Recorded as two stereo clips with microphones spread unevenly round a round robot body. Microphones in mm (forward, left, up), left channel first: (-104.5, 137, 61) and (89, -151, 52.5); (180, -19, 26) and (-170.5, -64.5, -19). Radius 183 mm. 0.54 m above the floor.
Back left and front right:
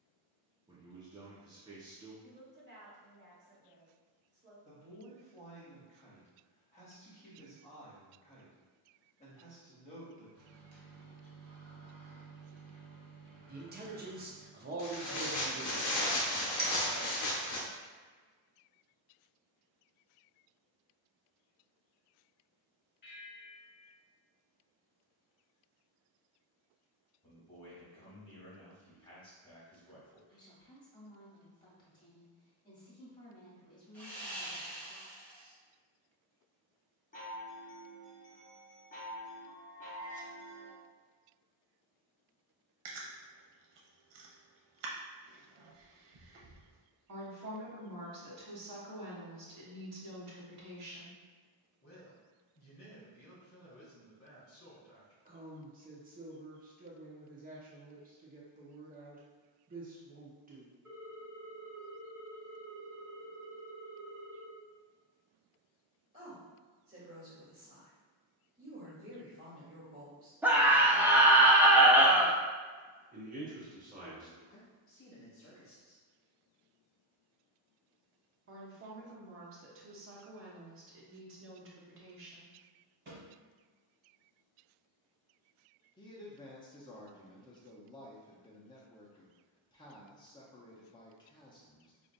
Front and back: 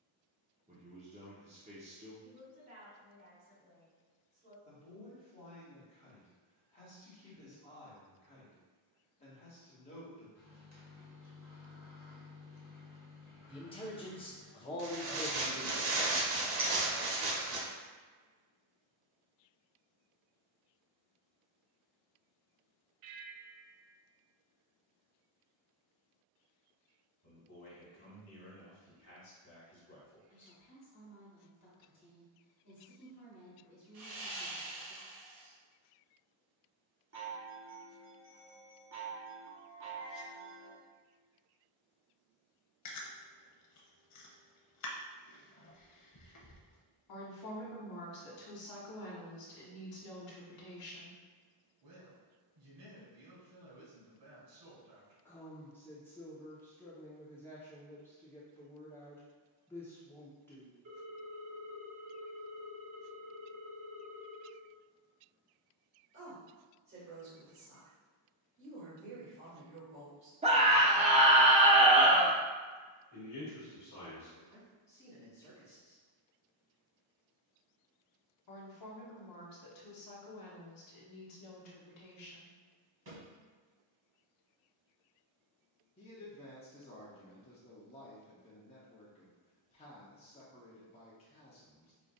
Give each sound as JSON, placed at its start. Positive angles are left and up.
{"t": 0.7, "sound": "a man speaking", "azimuth_deg": -125, "distance_m": 0.9}
{"t": 2.2, "sound": "a woman speaking", "azimuth_deg": -110, "distance_m": 1.9}
{"t": 4.7, "sound": "a man speaking", "azimuth_deg": 75, "distance_m": 1.3}
{"t": 10.3, "sound": "a microwave", "azimuth_deg": -85, "distance_m": 1.5}
{"t": 13.5, "sound": "a man speaking", "azimuth_deg": -65, "distance_m": 0.8}
{"t": 14.8, "sound": "tearing paper", "azimuth_deg": 175, "distance_m": 0.9}
{"t": 16.6, "sound": "a clink", "azimuth_deg": -110, "distance_m": 0.5}
{"t": 23.0, "sound": "a bell", "azimuth_deg": -175, "distance_m": 0.7}
{"t": 27.2, "sound": "a man speaking", "azimuth_deg": 50, "distance_m": 1.6}
{"t": 30.3, "sound": "a woman speaking", "azimuth_deg": 50, "distance_m": 1.5}
{"t": 33.9, "sound": "sawing", "azimuth_deg": -150, "distance_m": 1.6}
{"t": 37.1, "sound": "a chime", "azimuth_deg": 180, "distance_m": 1.1}
{"t": 42.9, "sound": "chewing", "azimuth_deg": -35, "distance_m": 0.7}
{"t": 47.1, "sound": "a woman speaking", "azimuth_deg": -15, "distance_m": 1.5}
{"t": 51.8, "sound": "a man speaking", "azimuth_deg": 175, "distance_m": 1.8}
{"t": 55.2, "sound": "a woman speaking", "azimuth_deg": -85, "distance_m": 0.8}
{"t": 60.9, "sound": "a ringtone", "azimuth_deg": -145, "distance_m": 1.5}
{"t": 66.1, "sound": "a woman speaking", "azimuth_deg": -125, "distance_m": 2.0}
{"t": 70.4, "sound": "a scream", "azimuth_deg": -135, "distance_m": 0.7}
{"t": 73.1, "sound": "a man speaking", "azimuth_deg": -5, "distance_m": 1.4}
{"t": 74.5, "sound": "a man speaking", "azimuth_deg": 95, "distance_m": 1.3}
{"t": 78.5, "sound": "a woman speaking", "azimuth_deg": -15, "distance_m": 1.0}
{"t": 83.0, "sound": "a thud", "azimuth_deg": -120, "distance_m": 1.6}
{"t": 86.0, "sound": "a man speaking", "azimuth_deg": 70, "distance_m": 0.6}